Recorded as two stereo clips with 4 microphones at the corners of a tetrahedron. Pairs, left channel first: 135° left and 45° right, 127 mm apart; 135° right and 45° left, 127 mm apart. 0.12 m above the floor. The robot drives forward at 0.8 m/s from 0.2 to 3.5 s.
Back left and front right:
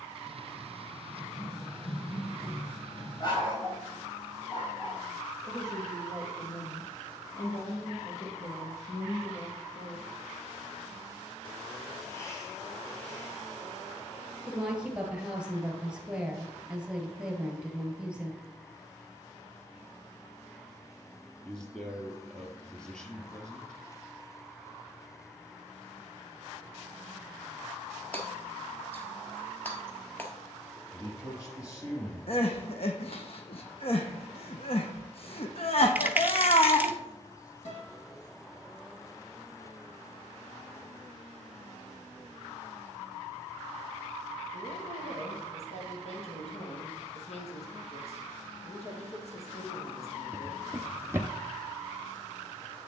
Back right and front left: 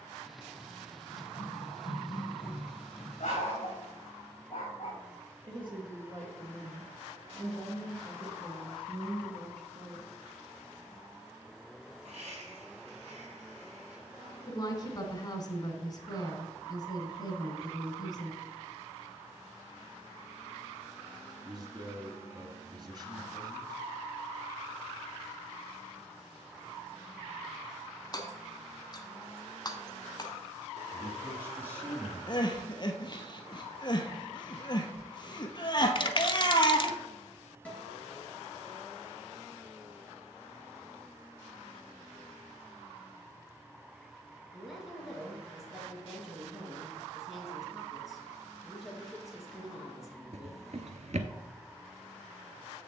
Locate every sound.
1.1 s running footsteps: 135° right, 1.4 m; by 3.1 s 160° left, 2.5 m
3.2 s a dog barking: 170° right, 3.5 m
5.4 s a woman speaking: 80° left, 2 m
12.0 s laughter: 70° left, 3.5 m
14.5 s a woman speaking: 120° right, 1.3 m
21.4 s a man speaking: 55° left, 1.2 m
28.1 s hammering: 160° right, 0.9 m
30.9 s a man speaking: 100° left, 1.9 m
32.3 s crying: 170° left, 0.8 m
36.0 s a rattle: 115° right, 0.5 m
37.6 s a guitar: 150° left, 3 m
44.5 s a woman speaking: 135° left, 2.5 m
50.3 s a drawer: 25° left, 0.7 m